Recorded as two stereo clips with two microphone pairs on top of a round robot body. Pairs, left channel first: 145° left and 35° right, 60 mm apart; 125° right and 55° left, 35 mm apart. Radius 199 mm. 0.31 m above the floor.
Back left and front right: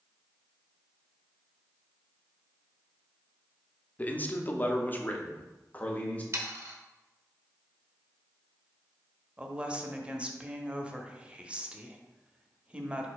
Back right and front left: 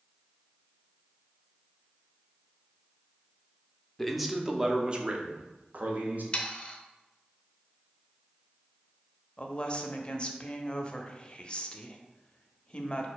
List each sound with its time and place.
4.0 s a man speaking: 170° left, 0.9 m; by 6.2 s 85° left, 1.4 m
6.3 s sawing: 70° right, 1.1 m
9.4 s a woman speaking: 100° right, 1.0 m